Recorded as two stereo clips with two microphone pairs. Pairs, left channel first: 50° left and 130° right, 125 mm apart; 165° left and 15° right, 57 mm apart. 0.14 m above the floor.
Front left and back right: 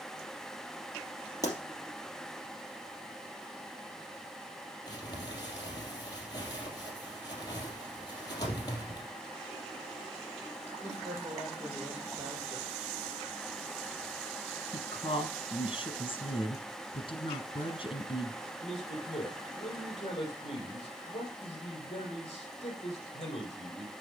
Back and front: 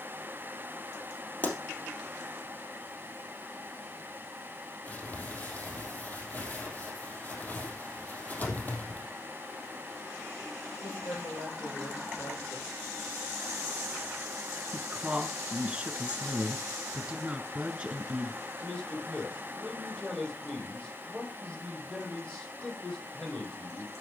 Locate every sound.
1.4 s a pop: 110° left, 3 m
4.9 s crumpling: 105° left, 3.5 m
10.8 s a man speaking: 160° left, 6 m
14.7 s a woman speaking: 50° left, 1.5 m
18.4 s a man speaking: 90° left, 5 m